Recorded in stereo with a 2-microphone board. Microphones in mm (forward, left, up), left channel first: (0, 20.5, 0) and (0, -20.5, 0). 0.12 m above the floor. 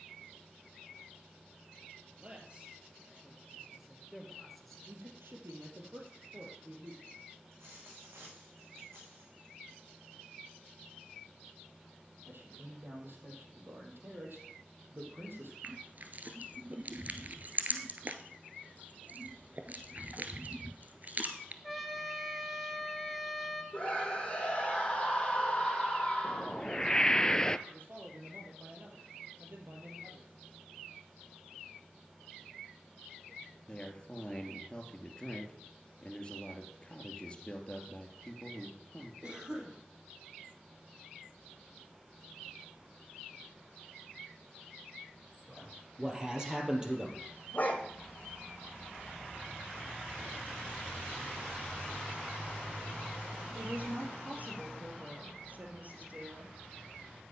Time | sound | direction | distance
2.1 | a man speaking | 30° right (ahead or behind) | 3 m
4.9 | a woman speaking | 65° right (ahead or behind) | 3 m
7.5 | a dropped coin | 80° right | 5.5 m
12.3 | a man speaking | 65° right (ahead or behind) | 4 m
15.6 | crushing | 45° right (ahead or behind) | 1.2 m
21.6 | a trumpet | centre (ahead or behind) | 1.9 m
23.7 | a scream | 25° left (ahead or behind) | 4 m
26.2 | a whoosh | 15° left (ahead or behind) | 0.5 m
27.7 | a man speaking | 60° right (ahead or behind) | 3 m
33.7 | a man speaking | 20° left (ahead or behind) | 2.5 m
39.2 | a cough | 45° right (ahead or behind) | 5 m
45.5 | a man speaking | 20° right (ahead or behind) | 3.5 m
47.5 | a dog barking | 40° left (ahead or behind) | 2.5 m
53.5 | a woman speaking | 40° right (ahead or behind) | 3 m